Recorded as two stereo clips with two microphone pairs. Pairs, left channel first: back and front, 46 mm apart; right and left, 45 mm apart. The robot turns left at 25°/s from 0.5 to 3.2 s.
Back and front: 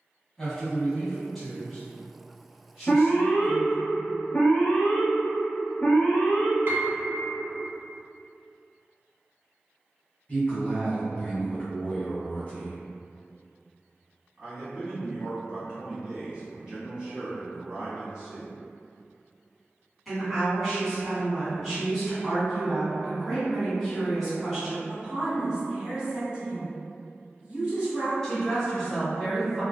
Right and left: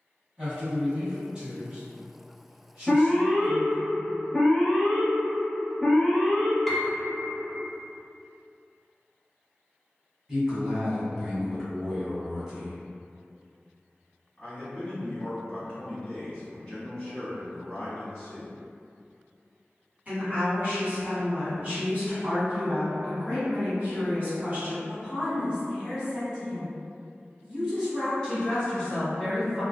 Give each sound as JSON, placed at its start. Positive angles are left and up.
{"t": 0.4, "sound": "a man speaking", "azimuth_deg": 100, "distance_m": 1.5}
{"t": 2.9, "sound": "an alarm", "azimuth_deg": -165, "distance_m": 1.2}
{"t": 6.7, "sound": "a piano", "azimuth_deg": -5, "distance_m": 0.5}
{"t": 10.3, "sound": "a man speaking", "azimuth_deg": 160, "distance_m": 1.2}
{"t": 14.4, "sound": "a man speaking", "azimuth_deg": -50, "distance_m": 1.6}
{"t": 20.1, "sound": "a woman speaking", "azimuth_deg": 90, "distance_m": 1.8}
{"t": 24.9, "sound": "a woman speaking", "azimuth_deg": 30, "distance_m": 1.6}
{"t": 28.2, "sound": "a woman speaking", "azimuth_deg": -125, "distance_m": 1.0}